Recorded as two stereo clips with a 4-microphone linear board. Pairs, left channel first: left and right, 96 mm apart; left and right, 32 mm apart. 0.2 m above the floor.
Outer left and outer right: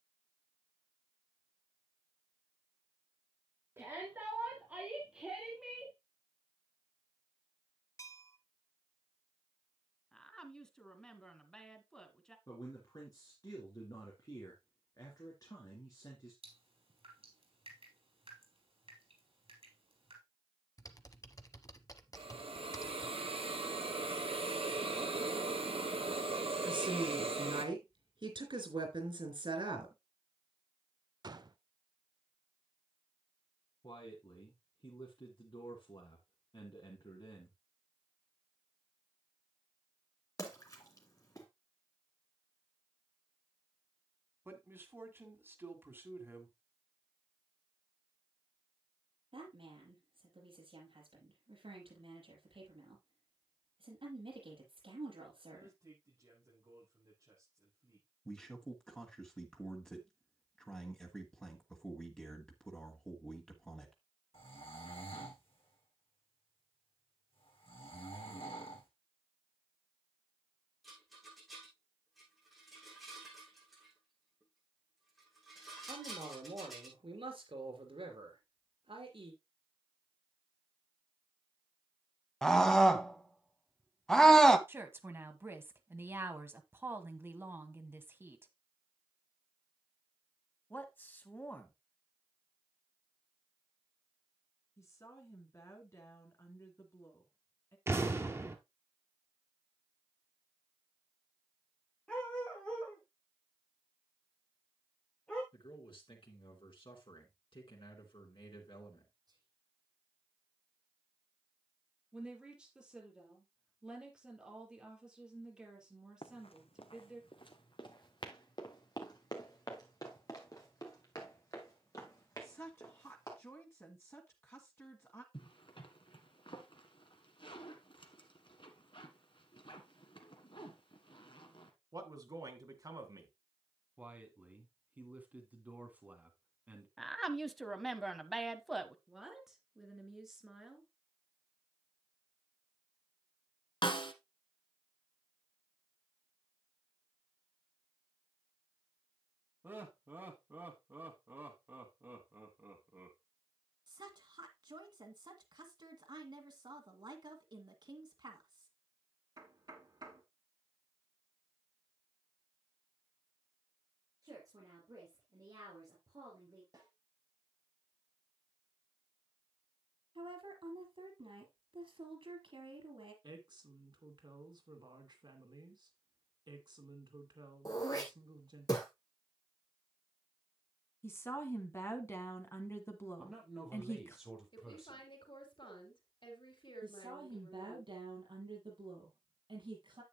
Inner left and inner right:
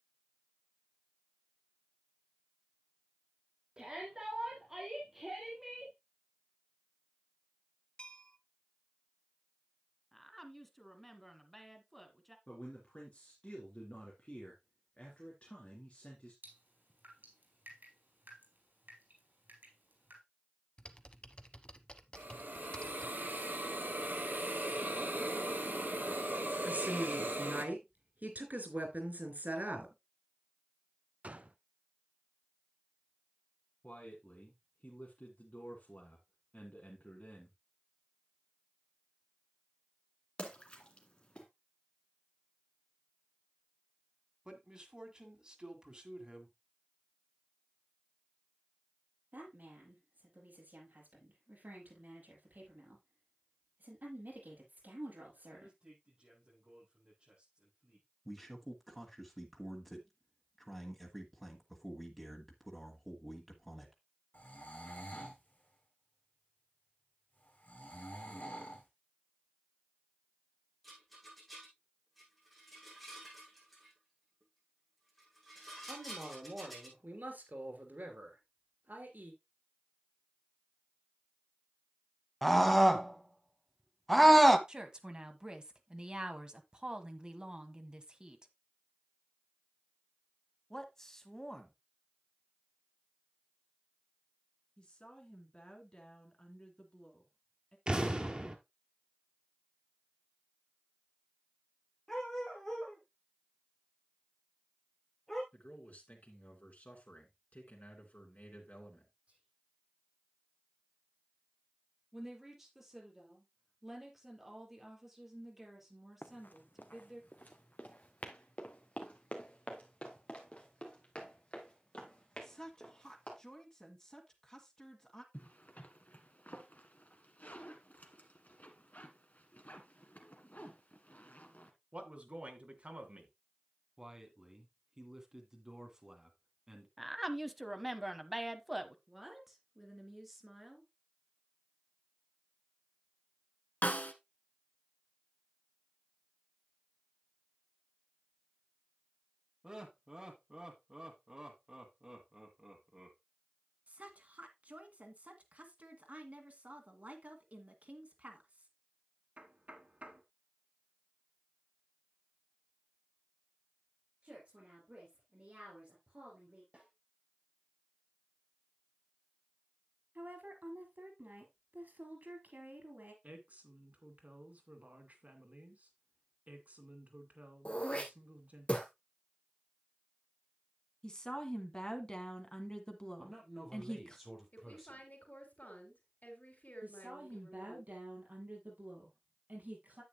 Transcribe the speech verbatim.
ten dollars? Are you kidding me? I'm used to remembering a bad foot, which I... But when the prince still did not appear, after a time he sent his... As soon as it was night, he took his weapons and set out. Quietly, he lifted the door flap and entered in. But misfortune still pursued him. That man, said Louise's young husband, referring to the manager of the paper mill, is an unmitigated scoundrel, sir. Let us take the gems and gold from the chests and flee. We shuffled cautiously towards it, trying every plank before we dared to put our whole weight upon it. On tomorrow morning, we must go over the river, that is... Ah! Ah! Shirts were now brisk, and the hours appallingly long in this heat. What swarm? He saw him bow down under the blow. The girl was thinking of her suffering, taken out of her native element. When they reached the citadel, Lennox and all the officers in the garrison were assembled to bid their... Such hot joints and such custards on... What was going to become of me? Quietly, he lifted the door flap and... I'm used to remembering a bad foot. What? With an amused smile? Such hot joints and such custards I never saw the like of in the king's palace. Shirts were now brisk, and the hours appallingly... However, on the third night, the soldier carried away... Excellent hotels for large families. Excellent hotels for single gentlemen. He saw him bow down under the blow. I'm not an overlaid and he... sort of person. If we find they correspond, every fear of mine... He saw him bow down under the blow, and he... Cl-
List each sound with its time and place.
3.8 s a shout: 25° right (ahead or behind), 2.5 m; by 6.0 s centre (ahead or behind), 2 m
8.0 s a bell: 35° left (ahead or behind), 0.8 m
10.1 s a woman speaking: 5° left (ahead or behind), 1.7 m
12.5 s a man speaking: 40° left (ahead or behind), 2.5 m
16.4 s dripping: 75° right (ahead or behind), 4 m
20.8 s typing on a keyboard: 35° left (ahead or behind), 0.9 m
22.1 s a hiss: 75° right (ahead or behind), 1.2 m
26.6 s a woman speaking: 60° right (ahead or behind), 3.5 m
31.2 s a gunshot: 45° right (ahead or behind), 0.5 m
33.8 s a man speaking: 50° left (ahead or behind), 1.8 m
40.4 s a splash: 35° left (ahead or behind), 2.5 m
44.5 s a man speaking: 25° right (ahead or behind), 1.9 m
49.3 s a woman speaking: 65° right (ahead or behind), 6.5 m
55.5 s a man speaking: 40° right (ahead or behind), 8 m
58.2 s a man speaking: 10° left (ahead or behind), 1.5 m
64.3 s snoring: 70° left (ahead or behind), 3 m
70.8 s a rattle: centre (ahead or behind), 6.5 m
75.9 s a man speaking: 70° right (ahead or behind), 3 m
82.4 s a scream: 5° left (ahead or behind), 1.3 m
84.7 s a woman speaking: 25° right (ahead or behind), 1.3 m
90.7 s a man speaking: 20° left (ahead or behind), 1.5 m
94.8 s a woman speaking: 30° left (ahead or behind), 2.5 m
97.9 s an explosion: 30° right (ahead or behind), 1.2 m
102.1 s a dog barking: 10° left (ahead or behind), 4.5 m
105.5 s a man speaking: 60° left (ahead or behind), 2.5 m
109.3 s whispering: 45° right (ahead or behind), 8 m
112.1 s a woman speaking: 10° right (ahead or behind), 4.5 m
116.2 s running footsteps: 75° left (ahead or behind), 0.7 m; by 123.4 s 35° left (ahead or behind), 5 m
122.4 s a woman speaking: 25° left (ahead or behind), 1.5 m
125.3 s a zipper: 60° left (ahead or behind), 1.5 m
131.9 s a man speaking: 40° right (ahead or behind), 2 m
134.0 s a man speaking: 15° right (ahead or behind), 1.8 m
137.0 s a woman speaking: centre (ahead or behind), 1.0 m
139.1 s a woman speaking: 5° right (ahead or behind), 3 m
143.8 s a snare drum: 60° left (ahead or behind), 1.0 m
149.6 s laughter: 25° right (ahead or behind), 1.5 m
153.9 s a woman speaking: 50° right (ahead or behind), 2.0 m
159.4 s knocking: 45° right (ahead or behind), 1.7 m
164.2 s a woman speaking: 40° right (ahead or behind), 3.5 m
166.7 s a snare drum: 40° right (ahead or behind), 7.5 m
170.2 s a woman speaking: 65° right (ahead or behind), 3.5 m
173.2 s a woman speaking: 55° right (ahead or behind), 2.5 m
177.7 s throat clearing: 40° left (ahead or behind), 2 m
181.0 s a woman speaking: 25° left (ahead or behind), 1.7 m
183.2 s a man speaking: 5° right (ahead or behind), 5.5 m
184.5 s a woman speaking: 55° left (ahead or behind), 3.5 m
186.8 s a woman speaking: 55° right (ahead or behind), 6.5 m